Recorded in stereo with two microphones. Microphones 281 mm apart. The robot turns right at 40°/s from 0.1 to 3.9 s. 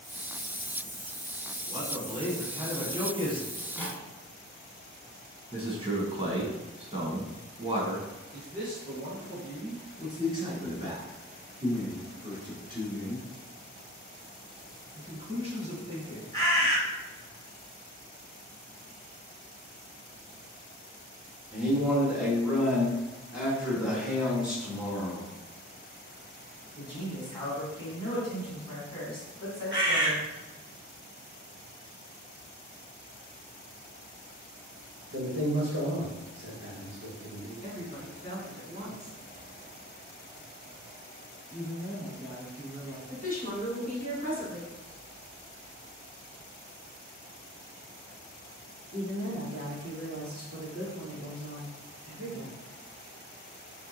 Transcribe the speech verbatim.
What's a blaze? What kind of a joke is it? This is true of clay, stone, water. Is this the wonderful beauty? What's the excitement about? Hmm. First of tubing. The conclusions of thinking. And he wanted a run after the hounds tomorrow. The genius, however, paid no attention to our prayers, but said slowly, "Then the thing must go on," said Adams with dignity. Everybody felt it at once. Even then, not if you realize the fishmonger will be here presently. Even then, I doubt if he realizes what a good one it was on everyone.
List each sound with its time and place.
1.7 s a man speaking: 15° right (ahead or behind), 1.1 m
3.6 s a microwave: 5° left (ahead or behind), 1.2 m; by 4.0 s 10° left (ahead or behind), 1.2 m
5.5 s a man speaking: 20° right (ahead or behind), 1.0 m
8.3 s a man speaking: 5° left (ahead or behind), 1.3 m
10.0 s a man speaking: 15° right (ahead or behind), 2.0 m
14.9 s a man speaking: 20° right (ahead or behind), 1.2 m
16.3 s a bird: 15° left (ahead or behind), 1.8 m
21.5 s a man speaking: 5° right (ahead or behind), 1.7 m
26.8 s a man speaking: 15° left (ahead or behind), 1.5 m
29.7 s a bird: 40° left (ahead or behind), 0.7 m
35.1 s a man speaking: 55° right (ahead or behind), 1.9 m
37.6 s a woman speaking: 35° right (ahead or behind), 1.5 m
41.5 s a woman speaking: 10° right (ahead or behind), 1.3 m
43.1 s a woman speaking: 30° left (ahead or behind), 1.4 m
48.9 s a woman speaking: 45° right (ahead or behind), 1.5 m